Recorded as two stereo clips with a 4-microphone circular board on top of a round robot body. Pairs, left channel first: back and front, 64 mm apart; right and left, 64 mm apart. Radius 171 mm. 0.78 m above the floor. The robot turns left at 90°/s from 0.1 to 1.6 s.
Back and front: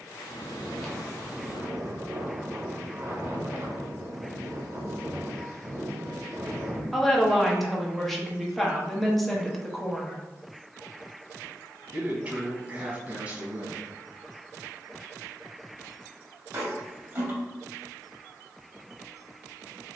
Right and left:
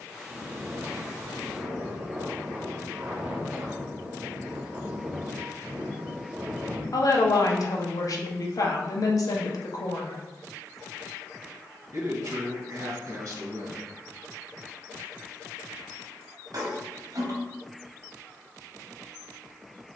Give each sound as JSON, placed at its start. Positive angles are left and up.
{"t": 0.2, "sound": "snoring", "azimuth_deg": 150, "distance_m": 1.1}
{"t": 6.9, "sound": "a woman speaking", "azimuth_deg": -90, "distance_m": 0.9}
{"t": 11.9, "sound": "a man speaking", "azimuth_deg": 50, "distance_m": 1.1}
{"t": 16.5, "sound": "a toilet flushing", "azimuth_deg": 55, "distance_m": 0.7}